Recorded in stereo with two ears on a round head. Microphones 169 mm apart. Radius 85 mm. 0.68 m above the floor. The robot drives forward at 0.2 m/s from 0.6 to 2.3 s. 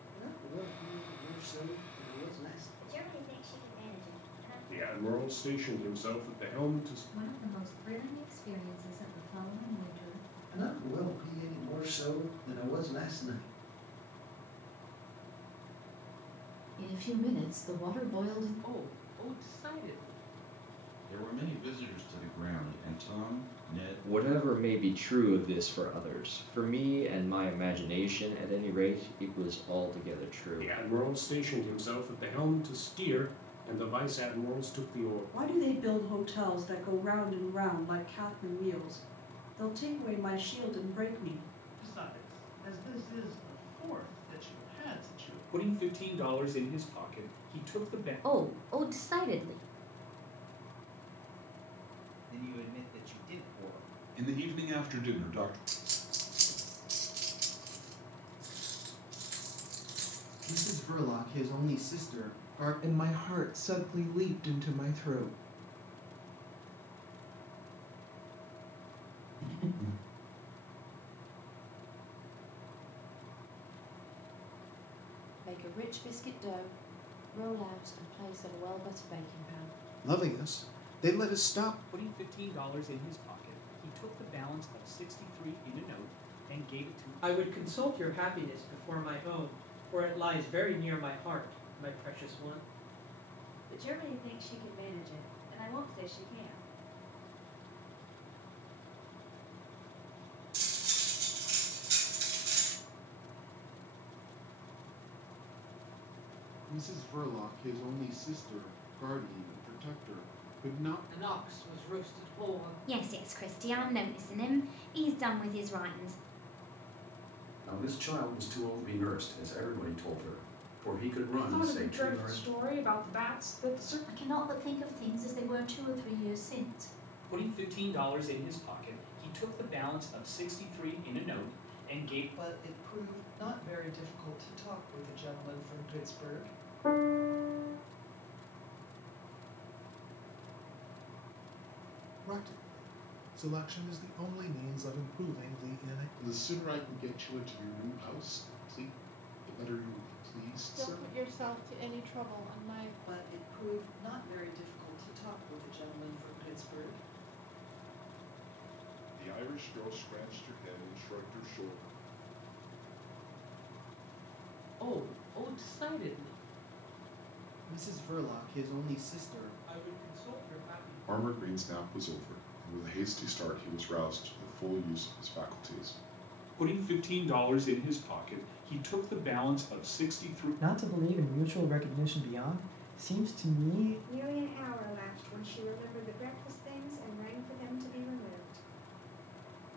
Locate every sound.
0.1 s a man speaking: 35° left (ahead or behind), 1.1 m; by 2.7 s 40° left (ahead or behind), 1.1 m
2.8 s a woman speaking: 45° left (ahead or behind), 2.5 m
4.7 s a man speaking: 25° left (ahead or behind), 0.8 m
7.1 s a woman speaking: 60° left (ahead or behind), 1.5 m
10.5 s a man speaking: 55° left (ahead or behind), 1.8 m
16.8 s a woman speaking: 10° left (ahead or behind), 1.1 m
18.6 s a woman speaking: 15° left (ahead or behind), 1.4 m
21.1 s a man speaking: 35° left (ahead or behind), 2.5 m
24.0 s a man speaking: 45° right (ahead or behind), 0.8 m
30.6 s a man speaking: 25° left (ahead or behind), 0.9 m
35.3 s a woman speaking: 65° left (ahead or behind), 1.4 m
41.8 s a woman speaking: 30° left (ahead or behind), 3 m
45.5 s a man speaking: 40° left (ahead or behind), 1.3 m
48.2 s a woman speaking: 15° right (ahead or behind), 0.5 m
52.3 s a man speaking: 40° right (ahead or behind), 0.6 m
54.2 s a man speaking: 45° right (ahead or behind), 1.0 m
55.7 s a dropped coin: 55° right (ahead or behind), 0.6 m
60.5 s a man speaking: 55° left (ahead or behind), 1.2 m
62.8 s a woman speaking: 15° right (ahead or behind), 0.6 m
69.4 s breathing: centre (ahead or behind), 1.5 m
75.4 s a woman speaking: 15° left (ahead or behind), 0.5 m
80.0 s a man speaking: 20° left (ahead or behind), 0.5 m
81.9 s a man speaking: 20° left (ahead or behind), 0.5 m
87.2 s a woman speaking: 5° right (ahead or behind), 1.0 m
93.7 s a woman speaking: 25° left (ahead or behind), 1.0 m
100.5 s cutlery clinking: 55° right (ahead or behind), 0.6 m
106.7 s a man speaking: centre (ahead or behind), 0.6 m
111.1 s a man speaking: 20° left (ahead or behind), 1.6 m
112.9 s a woman speaking: centre (ahead or behind), 0.8 m
117.7 s a man speaking: 15° left (ahead or behind), 1.9 m
121.3 s a woman speaking: 45° left (ahead or behind), 1.8 m
124.1 s a woman speaking: 10° left (ahead or behind), 2 m
127.3 s a man speaking: 50° left (ahead or behind), 2 m
132.4 s a woman speaking: 35° left (ahead or behind), 1.2 m
136.8 s a piano: 25° left (ahead or behind), 1.8 m
142.3 s a man speaking: 20° right (ahead or behind), 0.5 m
146.2 s a man speaking: 40° left (ahead or behind), 1.1 m
150.8 s a woman speaking: 30° right (ahead or behind), 0.5 m
153.1 s a woman speaking: 55° left (ahead or behind), 1.9 m
159.2 s a man speaking: 45° left (ahead or behind), 1.1 m
164.8 s a woman speaking: 25° left (ahead or behind), 0.9 m
167.7 s a man speaking: 40° right (ahead or behind), 0.6 m
169.7 s a woman speaking: 25° right (ahead or behind), 1.2 m
171.1 s a man speaking: 20° left (ahead or behind), 1.2 m
176.6 s a man speaking: 35° left (ahead or behind), 0.8 m
180.6 s a man speaking: 15° right (ahead or behind), 0.6 m
184.1 s a woman speaking: 45° left (ahead or behind), 1.6 m